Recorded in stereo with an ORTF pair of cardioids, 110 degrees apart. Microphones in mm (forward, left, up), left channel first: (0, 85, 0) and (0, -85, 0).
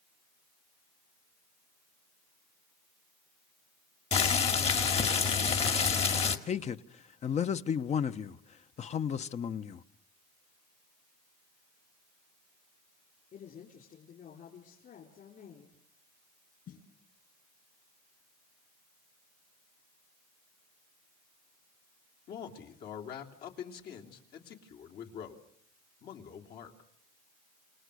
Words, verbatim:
Take it, and let us be one of you, the humblest among you. It is interesting to know how these threads are made. Claw teeth are wrapped up in skins and secured with rope. Mungo Park.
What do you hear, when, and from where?
4.1 s boiling: 40° left, 1.9 m
6.5 s a man speaking: 40° left, 1.0 m
13.3 s a woman speaking: 55° left, 4.5 m
16.7 s a snare drum: 60° left, 7.5 m
22.3 s a man speaking: 70° left, 3.5 m